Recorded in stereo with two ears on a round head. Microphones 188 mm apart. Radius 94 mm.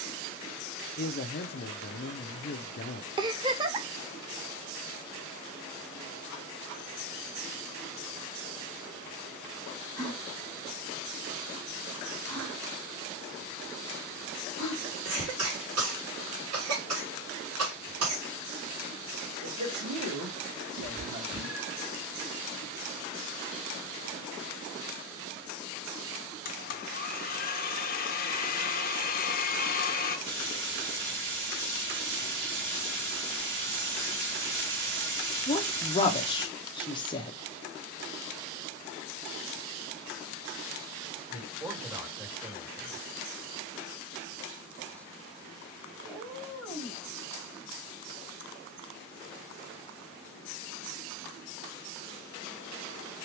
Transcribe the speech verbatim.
He is a handsome old gentleman, and he is gallant. Is this you? Said her husband. What rubbish, she said. An orthodox explanation.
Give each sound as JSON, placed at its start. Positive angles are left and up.
{"t": 1.0, "sound": "a man speaking", "side_deg": 45, "distance_m": 0.5}
{"t": 3.2, "sound": "a giggle", "side_deg": -20, "distance_m": 0.6}
{"t": 10.0, "sound": "a gasp", "side_deg": -75, "distance_m": 3.0}
{"t": 15.1, "sound": "a cough", "side_deg": -80, "distance_m": 3.0}
{"t": 19.4, "sound": "a man speaking", "side_deg": -75, "distance_m": 2.5}
{"t": 20.8, "sound": "a cat meowing", "side_deg": -60, "distance_m": 2.5}
{"t": 26.4, "sound": "a blender", "side_deg": 45, "distance_m": 0.9}
{"t": 30.3, "sound": "frying", "side_deg": -55, "distance_m": 1.9}
{"t": 35.5, "sound": "a woman speaking", "side_deg": 20, "distance_m": 0.8}
{"t": 41.3, "sound": "a man speaking", "side_deg": -10, "distance_m": 2.0}
{"t": 46.0, "sound": "a cat meowing", "side_deg": 5, "distance_m": 1.7}